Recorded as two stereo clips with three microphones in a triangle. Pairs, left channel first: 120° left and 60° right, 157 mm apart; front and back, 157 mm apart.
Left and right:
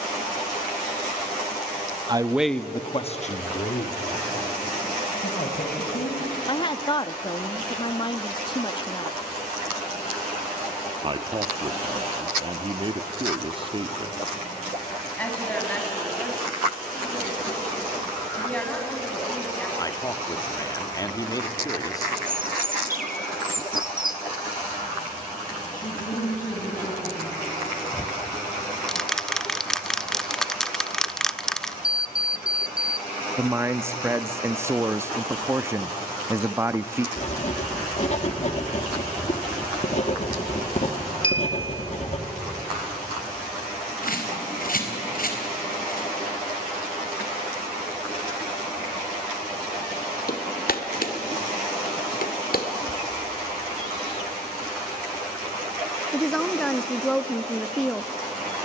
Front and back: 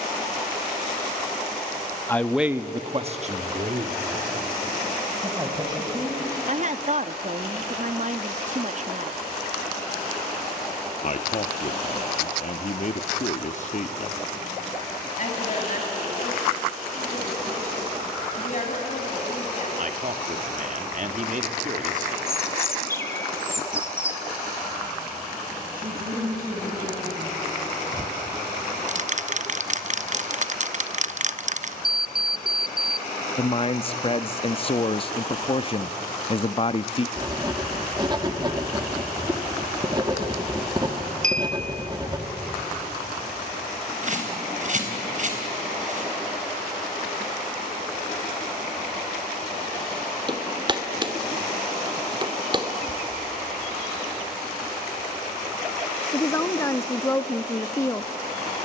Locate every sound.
2.1 s a man speaking: 60° right, 0.8 m; by 4.8 s 145° left, 2.5 m
5.2 s a man speaking: 115° left, 3.5 m
6.5 s a woman speaking: 170° left, 0.7 m
11.0 s a man speaking: 15° right, 0.7 m
15.2 s a woman speaking: 40° left, 5.5 m
19.8 s a man speaking: straight behind, 1.4 m
22.3 s a bird: 75° right, 1.2 m
25.7 s a woman speaking: 150° left, 9 m
27.9 s ticking: 155° right, 0.8 m
31.8 s an alarm clock: 170° right, 0.7 m
33.4 s a man speaking: straight ahead, 0.5 m
37.2 s writing: 125° left, 1.6 m
41.2 s a clink: 170° left, 0.9 m
44.0 s a bird: 140° left, 4 m
50.3 s hammering: 120° left, 2 m
52.9 s a door slam: 160° left, 2.5 m
56.1 s a woman speaking: 40° left, 0.5 m